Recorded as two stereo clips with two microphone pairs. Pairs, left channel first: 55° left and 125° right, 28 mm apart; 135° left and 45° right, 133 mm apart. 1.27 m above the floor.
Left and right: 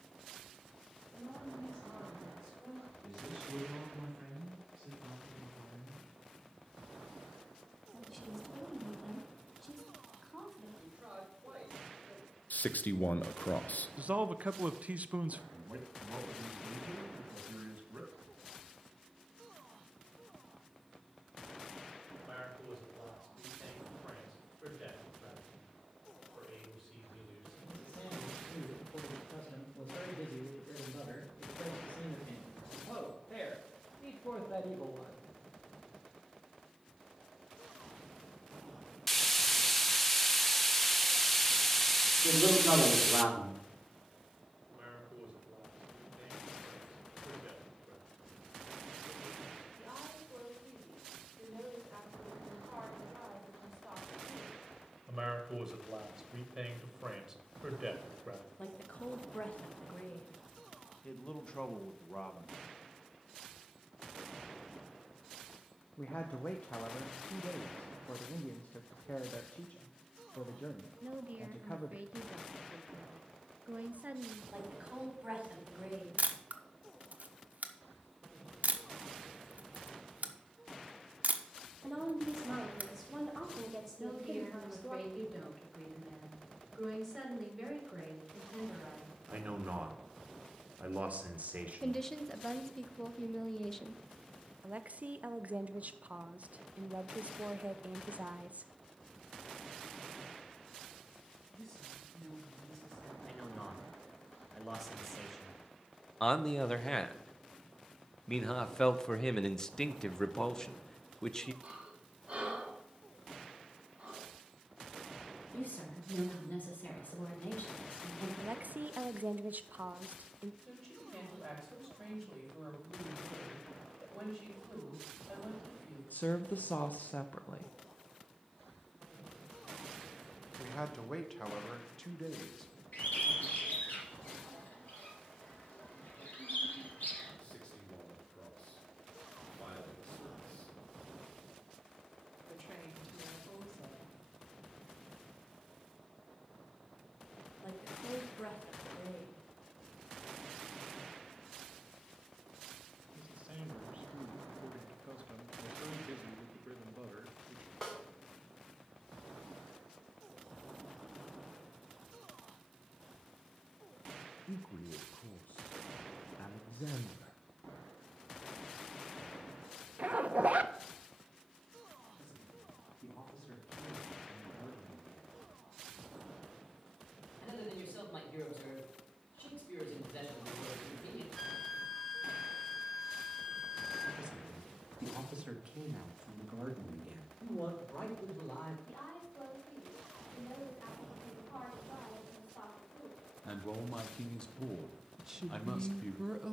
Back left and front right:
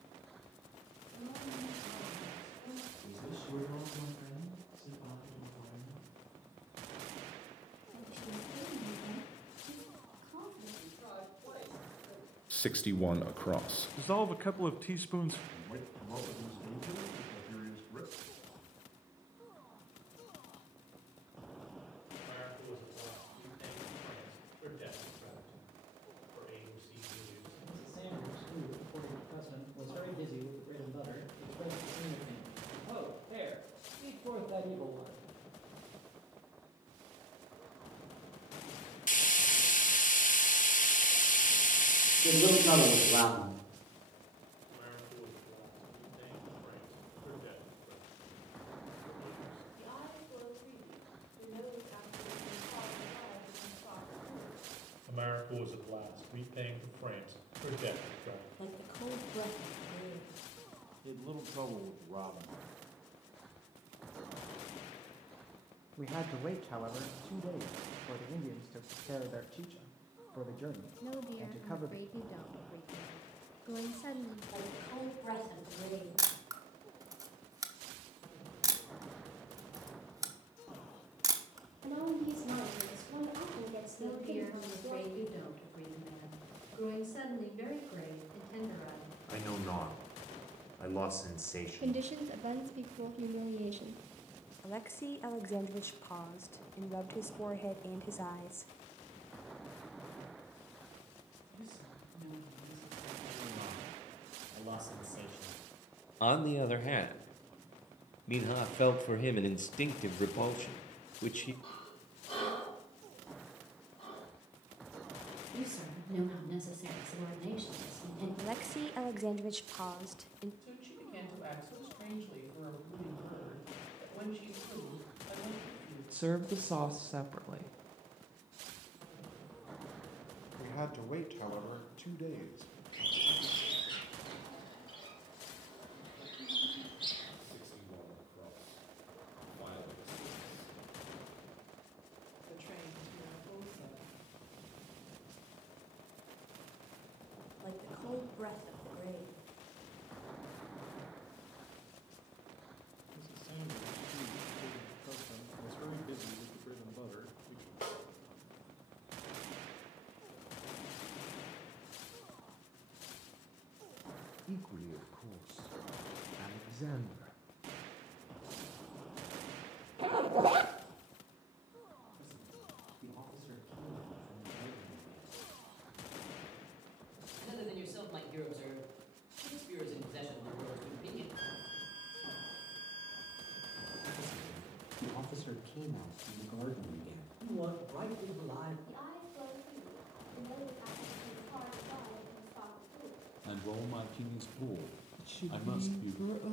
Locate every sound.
1.1 s a woman speaking: 145° left, 3 m
3.0 s a man speaking: 160° left, 3.5 m
7.9 s a woman speaking: 25° right, 2.5 m
10.8 s a man speaking: straight behind, 4 m
12.5 s a man speaking: 55° left, 0.6 m
14.0 s a man speaking: 150° right, 0.5 m
15.5 s a man speaking: 150° right, 1.9 m
22.2 s a man speaking: 145° left, 5.5 m
27.7 s a man speaking: 70° left, 2.5 m
32.9 s a man speaking: 5° left, 1.7 m
39.1 s frying: 140° left, 0.7 m
42.2 s a man speaking: 170° left, 3.5 m
44.7 s a man speaking: straight behind, 3.5 m
49.8 s a woman speaking: 155° left, 4.5 m
55.1 s a man speaking: 40° right, 1.6 m
58.6 s a woman speaking: 95° left, 1.4 m
61.0 s a man speaking: straight ahead, 1.2 m
66.0 s a man speaking: 45° left, 0.8 m
71.0 s a woman speaking: 155° right, 1.0 m
74.5 s a woman speaking: 175° right, 3.5 m
76.2 s a camera shutter: 105° right, 1.0 m
81.8 s a woman speaking: 30° right, 1.5 m
84.0 s a woman speaking: 145° left, 4 m
89.3 s a man speaking: 155° right, 1.5 m
91.8 s a woman speaking: 20° right, 0.8 m
94.6 s a woman speaking: 150° right, 0.7 m
101.5 s a woman speaking: 135° left, 6.5 m
103.2 s a man speaking: 25° right, 2 m
106.2 s a man speaking: 125° left, 0.6 m
111.6 s breathing: 175° right, 2.5 m
115.5 s a woman speaking: 40° left, 4 m
118.4 s a woman speaking: 130° right, 0.6 m
120.6 s a woman speaking: 140° left, 6 m
126.1 s a woman speaking: 35° left, 0.6 m
130.6 s a man speaking: 130° left, 1.2 m
132.9 s a bird: 85° left, 4 m
137.4 s a man speaking: 115° left, 4.5 m
142.5 s a woman speaking: 140° left, 3.5 m
147.6 s a woman speaking: 65° left, 1.7 m
153.1 s a man speaking: 170° right, 1.2 m
157.8 s a snare drum: 135° left, 2.5 m
164.5 s a man speaking: 40° left, 0.5 m
170.0 s a zipper: 90° right, 0.6 m
172.2 s a man speaking: 10° left, 3 m
177.4 s a man speaking: 40° left, 5 m
181.3 s a flute: 20° right, 2.5 m
184.2 s a man speaking: straight behind, 1.5 m
187.4 s a man speaking: 25° left, 3.5 m
188.8 s a woman speaking: 75° left, 3.5 m
193.4 s a man speaking: 110° left, 0.9 m
195.2 s a woman speaking: 160° left, 1.0 m